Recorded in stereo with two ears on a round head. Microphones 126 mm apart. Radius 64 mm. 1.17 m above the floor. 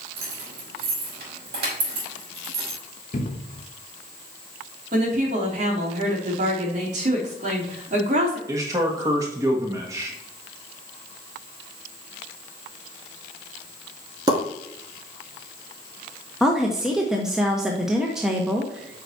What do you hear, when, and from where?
0.2 s keys jangling: 80° right, 3 m
3.1 s a cupboard door: 50° left (ahead or behind), 0.9 m
4.9 s a woman speaking: 55° right (ahead or behind), 3 m
8.5 s a man speaking: 25° right (ahead or behind), 1.5 m
14.3 s a pop: 30° right (ahead or behind), 3 m
16.4 s a woman speaking: 5° right (ahead or behind), 1.0 m